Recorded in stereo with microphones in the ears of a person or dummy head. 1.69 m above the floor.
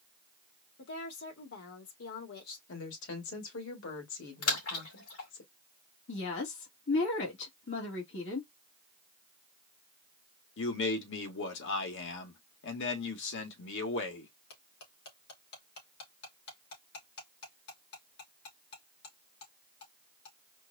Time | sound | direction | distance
0.8 | a woman speaking | 75° left (ahead or behind) | 1.8 m
2.7 | a woman speaking | 70° left (ahead or behind) | 1.9 m
4.4 | a splash | 85° left | 2.5 m
6.1 | a woman speaking | 70° left (ahead or behind) | 2.0 m
10.6 | a man speaking | 70° left (ahead or behind) | 1.7 m
14.5 | cutlery clinking | 60° left (ahead or behind) | 2.5 m